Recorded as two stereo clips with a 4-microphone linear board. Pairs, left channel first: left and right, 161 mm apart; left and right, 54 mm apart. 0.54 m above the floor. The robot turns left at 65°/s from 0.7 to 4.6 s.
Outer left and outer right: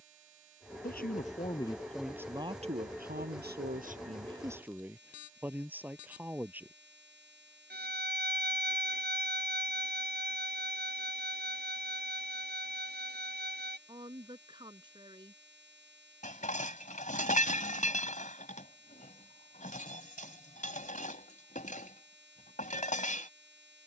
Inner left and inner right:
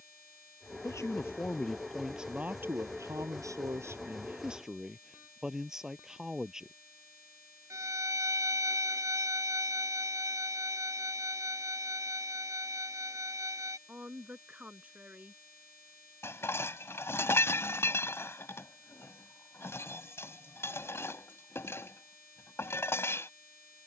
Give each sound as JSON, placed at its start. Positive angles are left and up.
{"t": 0.8, "sound": "a man speaking", "azimuth_deg": 75}
{"t": 7.7, "sound": "a violin", "side_deg": -85}
{"t": 13.9, "sound": "a woman speaking", "side_deg": -30}
{"t": 16.2, "sound": "dishes clattering", "side_deg": 55}